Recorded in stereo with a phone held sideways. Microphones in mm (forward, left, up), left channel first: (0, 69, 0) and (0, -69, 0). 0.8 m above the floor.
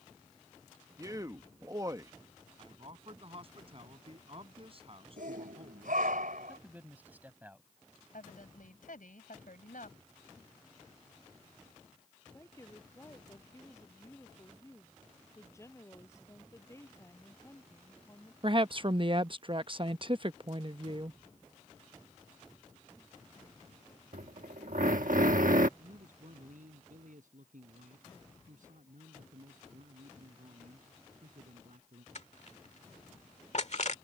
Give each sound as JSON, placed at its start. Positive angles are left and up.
{"t": 1.0, "sound": "a man speaking", "side_deg": -25}
{"t": 2.6, "sound": "a man speaking", "side_deg": -40}
{"t": 5.2, "sound": "a shout", "side_deg": -75}
{"t": 6.5, "sound": "a man speaking", "side_deg": -10}
{"t": 8.1, "sound": "a woman speaking", "side_deg": 75}
{"t": 12.3, "sound": "a woman speaking", "side_deg": 20}
{"t": 18.4, "sound": "a woman speaking", "side_deg": -40}
{"t": 24.1, "sound": "a drill", "side_deg": -75}
{"t": 25.8, "sound": "a man speaking", "side_deg": -70}
{"t": 32.1, "sound": "crushing", "side_deg": 55}